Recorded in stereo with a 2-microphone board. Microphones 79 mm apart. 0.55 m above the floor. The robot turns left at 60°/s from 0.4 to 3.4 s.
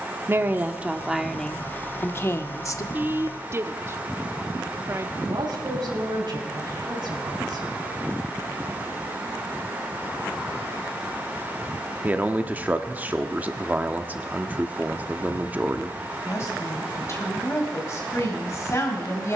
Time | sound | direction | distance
0.3 | a woman speaking | 130° right | 1.0 m
2.9 | a woman speaking | 25° right (ahead or behind) | 0.7 m
5.2 | a woman speaking | 70° right (ahead or behind) | 3.5 m
12.0 | a man speaking | 20° right (ahead or behind) | 0.9 m
16.3 | a woman speaking | 35° left (ahead or behind) | 3.5 m